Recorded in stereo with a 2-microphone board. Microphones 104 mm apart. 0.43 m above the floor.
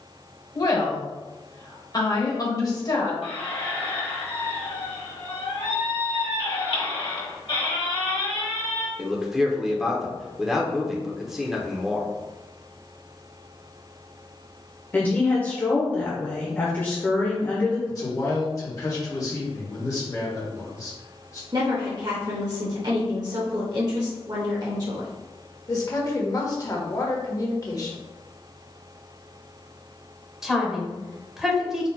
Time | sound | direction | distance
0.6 | a woman speaking | 40° left (ahead or behind) | 1.6 m
3.2 | a squeak | 60° left (ahead or behind) | 1.5 m
9.0 | a man speaking | 5° right (ahead or behind) | 0.8 m
14.9 | a woman speaking | 20° left (ahead or behind) | 0.9 m
17.9 | a man speaking | 35° left (ahead or behind) | 1.7 m
21.5 | a woman speaking | 45° right (ahead or behind) | 1.0 m
25.7 | a woman speaking | 35° left (ahead or behind) | 1.2 m
30.4 | a woman speaking | 5° right (ahead or behind) | 1.3 m